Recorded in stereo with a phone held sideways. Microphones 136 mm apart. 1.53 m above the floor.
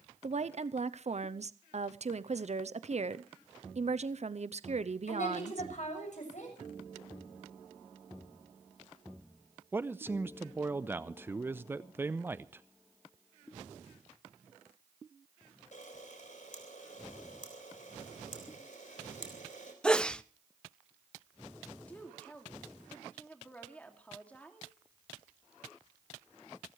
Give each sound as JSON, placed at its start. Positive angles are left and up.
{"t": 0.2, "sound": "a woman speaking", "side_deg": -55, "distance_m": 0.7}
{"t": 5.1, "sound": "a woman speaking", "side_deg": 65, "distance_m": 7.0}
{"t": 9.7, "sound": "a man speaking", "side_deg": -15, "distance_m": 0.6}
{"t": 15.7, "sound": "a camera shutter", "side_deg": 70, "distance_m": 3.5}
{"t": 19.8, "sound": "a sneeze", "side_deg": 5, "distance_m": 0.5}
{"t": 21.8, "sound": "a woman speaking", "side_deg": 10, "distance_m": 2.5}